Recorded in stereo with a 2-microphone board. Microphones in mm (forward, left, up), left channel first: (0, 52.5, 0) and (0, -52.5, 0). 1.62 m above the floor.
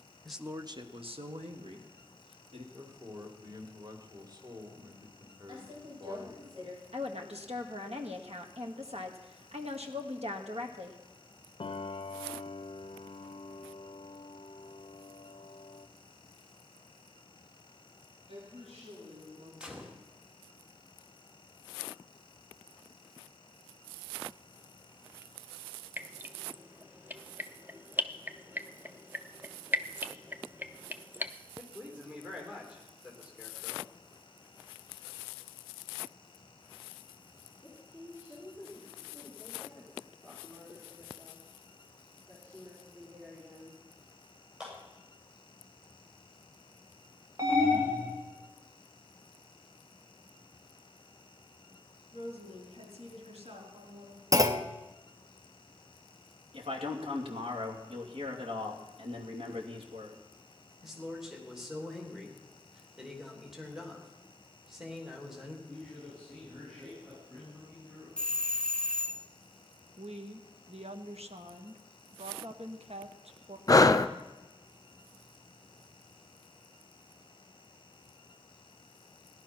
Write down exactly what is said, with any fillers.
His lordship was so angry. If therefore the intellectual soul may be compared to the body, I would not disturb her on any account, and besides, I know she will be down directly. Rosalie had seated herself on the wall. If I don't come tomorrow, you'll hear of it all, and then remember these words. His lordship was so angry that he got me turned off, saying I was un- We should have seen her shape up looking through. We, the undersigned, brought up and kept for...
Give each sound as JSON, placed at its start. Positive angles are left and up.
{"t": 0.2, "sound": "a man speaking", "side_deg": 5, "distance_m": 0.7}
{"t": 2.7, "sound": "a man speaking", "side_deg": -40, "distance_m": 2.0}
{"t": 5.5, "sound": "a woman speaking", "side_deg": -45, "distance_m": 10.0}
{"t": 6.9, "sound": "a woman speaking", "side_deg": -70, "distance_m": 1.7}
{"t": 11.6, "sound": "a piano", "side_deg": 55, "distance_m": 0.6}
{"t": 18.3, "sound": "a woman speaking", "side_deg": -70, "distance_m": 9.0}
{"t": 19.6, "sound": "a gunshot", "side_deg": -5, "distance_m": 2.0}
{"t": 26.0, "sound": "dripping", "side_deg": -15, "distance_m": 0.7}
{"t": 31.6, "sound": "a man speaking", "side_deg": -10, "distance_m": 4.5}
{"t": 37.6, "sound": "a woman speaking", "side_deg": -15, "distance_m": 5.0}
{"t": 44.6, "sound": "a clap", "side_deg": -10, "distance_m": 7.5}
{"t": 47.4, "sound": "an alarm", "side_deg": -35, "distance_m": 3.0}
{"t": 52.1, "sound": "a woman speaking", "side_deg": -80, "distance_m": 4.5}
{"t": 54.3, "sound": "a clunk", "side_deg": -30, "distance_m": 0.8}
{"t": 56.5, "sound": "a man speaking", "side_deg": -60, "distance_m": 2.5}
{"t": 60.8, "sound": "a man speaking", "side_deg": -5, "distance_m": 3.0}
{"t": 65.7, "sound": "a man speaking", "side_deg": 5, "distance_m": 9.0}
{"t": 68.2, "sound": "a doorbell", "side_deg": 10, "distance_m": 0.5}
{"t": 70.0, "sound": "a woman speaking", "side_deg": -70, "distance_m": 1.2}
{"t": 73.7, "sound": "breathing", "side_deg": 35, "distance_m": 0.6}